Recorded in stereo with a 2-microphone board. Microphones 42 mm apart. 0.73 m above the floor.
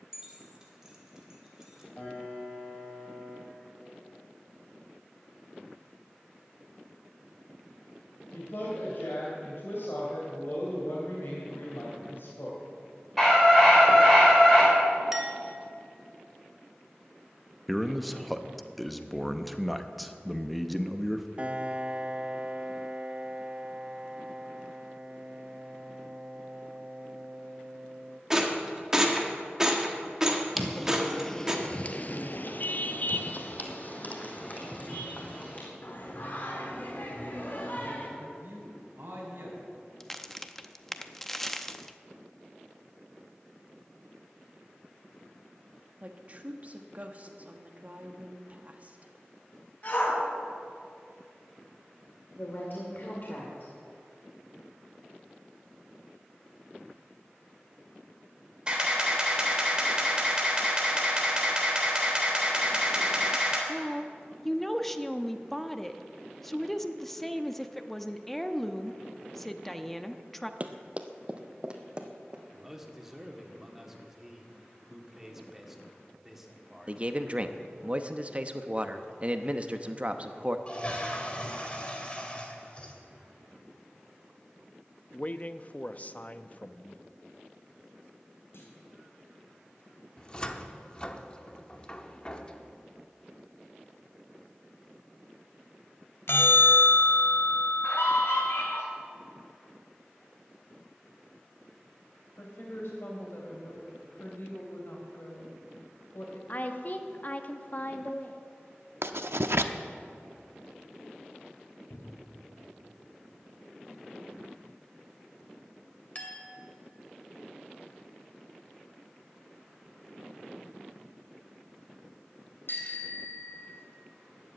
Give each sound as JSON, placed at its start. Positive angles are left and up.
{"t": 0.1, "sound": "keys jangling", "side_deg": -15, "distance_m": 2.5}
{"t": 2.0, "sound": "a piano", "side_deg": 35, "distance_m": 6.5}
{"t": 8.3, "sound": "a woman speaking", "side_deg": 70, "distance_m": 3.0}
{"t": 13.2, "sound": "a scream", "side_deg": 5, "distance_m": 3.5}
{"t": 15.1, "sound": "a clink", "side_deg": -10, "distance_m": 2.5}
{"t": 17.7, "sound": "a man speaking", "side_deg": 0, "distance_m": 0.7}
{"t": 21.4, "sound": "a piano", "side_deg": -30, "distance_m": 0.7}
{"t": 28.3, "sound": "a rattle", "side_deg": -15, "distance_m": 1.7}
{"t": 30.6, "sound": "footsteps", "side_deg": 0, "distance_m": 1.4}
{"t": 35.8, "sound": "singing", "side_deg": 50, "distance_m": 2.5}
{"t": 38.2, "sound": "a man speaking", "side_deg": -55, "distance_m": 6.0}
{"t": 40.0, "sound": "a crack", "side_deg": 5, "distance_m": 0.7}
{"t": 46.0, "sound": "a woman speaking", "side_deg": -35, "distance_m": 1.2}
{"t": 49.8, "sound": "a shout", "side_deg": 45, "distance_m": 5.5}
{"t": 52.4, "sound": "a woman speaking", "side_deg": 50, "distance_m": 2.0}
{"t": 58.7, "sound": "a camera shutter", "side_deg": -20, "distance_m": 3.0}
{"t": 63.7, "sound": "a woman speaking", "side_deg": 5, "distance_m": 0.8}
{"t": 70.6, "sound": "running footsteps", "side_deg": -35, "distance_m": 0.9}
{"t": 72.5, "sound": "a man speaking", "side_deg": -10, "distance_m": 2.0}
{"t": 76.9, "sound": "a man speaking", "side_deg": -30, "distance_m": 0.8}
{"t": 80.7, "sound": "a toilet flushing", "side_deg": 25, "distance_m": 2.0}
{"t": 85.1, "sound": "a man speaking", "side_deg": 35, "distance_m": 0.6}
{"t": 88.5, "sound": "a clunk", "side_deg": 75, "distance_m": 4.0}
{"t": 90.2, "sound": "a cupboard door", "side_deg": 25, "distance_m": 0.9}
{"t": 96.3, "sound": "a bell", "side_deg": 65, "distance_m": 1.4}
{"t": 97.8, "sound": "a scream", "side_deg": 80, "distance_m": 6.5}
{"t": 102.4, "sound": "a woman speaking", "side_deg": 65, "distance_m": 4.0}
{"t": 106.5, "sound": "a woman speaking", "side_deg": 40, "distance_m": 1.3}
{"t": 109.0, "sound": "writing", "side_deg": -75, "distance_m": 0.7}
{"t": 111.9, "sound": "a cupboard door", "side_deg": 70, "distance_m": 1.5}
{"t": 116.2, "sound": "a clink", "side_deg": 30, "distance_m": 2.0}
{"t": 122.7, "sound": "a bicycle bell", "side_deg": 55, "distance_m": 3.0}